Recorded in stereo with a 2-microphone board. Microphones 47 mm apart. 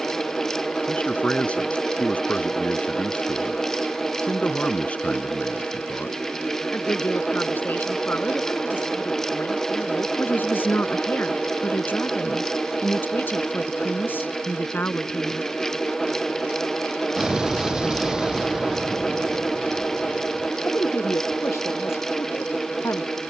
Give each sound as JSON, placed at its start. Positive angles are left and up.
{"t": 0.9, "sound": "a man speaking", "side_deg": 30}
{"t": 6.7, "sound": "a woman speaking", "side_deg": 45}
{"t": 10.2, "sound": "a woman speaking", "side_deg": 45}
{"t": 17.2, "sound": "an explosion", "side_deg": -15}
{"t": 20.6, "sound": "a woman speaking", "side_deg": 65}